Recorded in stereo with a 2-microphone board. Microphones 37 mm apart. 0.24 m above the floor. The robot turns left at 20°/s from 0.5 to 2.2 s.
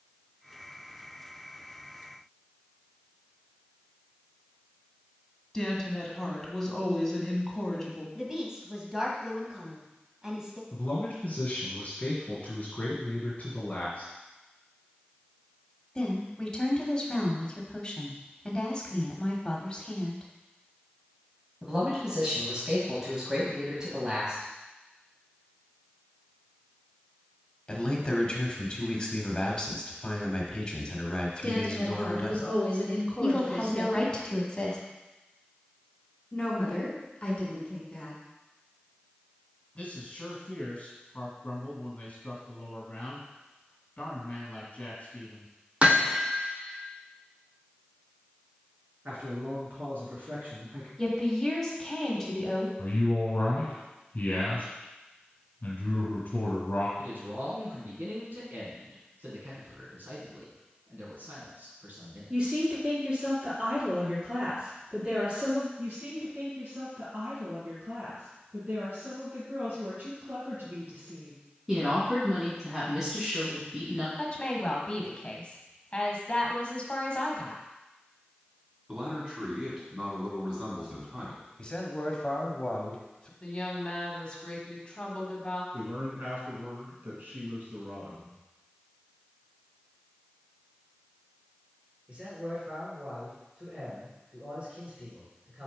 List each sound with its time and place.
5.5 s a woman speaking: 10° left (ahead or behind), 1.5 m
8.2 s a woman speaking: 15° right (ahead or behind), 1.4 m
10.7 s a man speaking: 40° left (ahead or behind), 2 m
15.9 s a woman speaking: 20° left (ahead or behind), 1.0 m
21.6 s a man speaking: 15° right (ahead or behind), 1.8 m
27.7 s a man speaking: 25° left (ahead or behind), 1.1 m
31.4 s a woman speaking: 25° left (ahead or behind), 1.9 m
33.2 s a woman speaking: 20° left (ahead or behind), 1.3 m
36.3 s a woman speaking: 20° left (ahead or behind), 2.5 m
39.8 s a man speaking: 35° left (ahead or behind), 2.5 m
45.8 s hammering: 35° right (ahead or behind), 2.5 m
49.0 s a man speaking: 55° right (ahead or behind), 3 m
51.0 s a woman speaking: 5° left (ahead or behind), 1.4 m
52.8 s a man speaking: 45° left (ahead or behind), 1.7 m
57.0 s a man speaking: 55° right (ahead or behind), 2.5 m
62.3 s a woman speaking: 25° right (ahead or behind), 3.5 m
65.8 s a woman speaking: 55° right (ahead or behind), 2 m
71.7 s a woman speaking: 15° right (ahead or behind), 1.9 m
74.2 s a woman speaking: 30° left (ahead or behind), 1.2 m
78.9 s a man speaking: 25° right (ahead or behind), 2.5 m
81.6 s a man speaking: 25° left (ahead or behind), 1.1 m
83.4 s a woman speaking: 25° left (ahead or behind), 1.5 m
85.7 s a man speaking: 55° right (ahead or behind), 2.5 m
92.1 s a man speaking: 30° right (ahead or behind), 3.5 m